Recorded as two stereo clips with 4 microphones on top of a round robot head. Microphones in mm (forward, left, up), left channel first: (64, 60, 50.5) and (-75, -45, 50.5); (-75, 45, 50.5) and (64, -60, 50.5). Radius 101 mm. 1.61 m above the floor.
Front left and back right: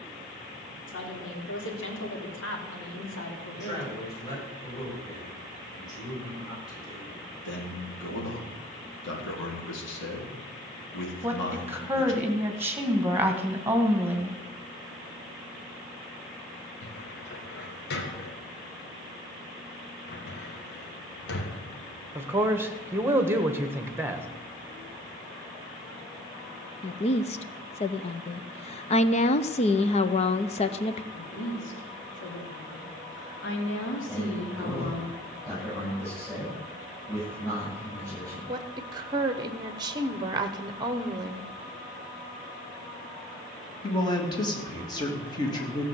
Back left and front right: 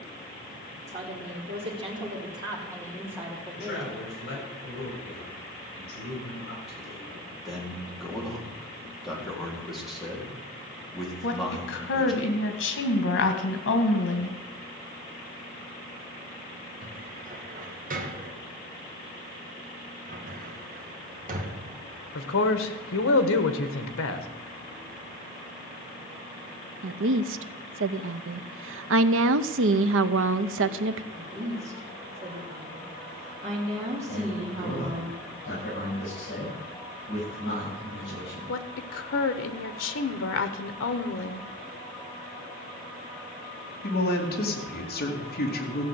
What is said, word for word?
Try to lean. Or is it gentle with the top on the inside of the wood? Try to reflect the wood grain and drew him opposite him. Then go along, Doctor Hornquist said. With what occurred in your chamber, I can only... Of course, you will do what you think best. At least, said the Abbot, I now see how wrong such an... At least, said the Abbot, I now see how wrong... Doctor Hornquist said, with mock incredulity. What occurred in your chamber, I can only... You will anticipate certain future movements.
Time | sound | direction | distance
0.9 | a woman speaking | 15° left | 4 m
3.5 | a man speaking | 105° left | 8 m
7.5 | a man speaking | 50° left | 3.5 m
11.2 | a woman speaking | 140° left | 2 m
16.8 | a cupboard door | 10° left | 1.6 m
22.1 | a man speaking | 140° left | 1.4 m
26.8 | a woman speaking | 20° right | 0.7 m
31.1 | a woman speaking | 15° left | 3.5 m
34.1 | a man speaking | 115° left | 8.5 m
38.5 | a woman speaking | 150° left | 1.1 m
43.8 | a man speaking | 105° left | 2.5 m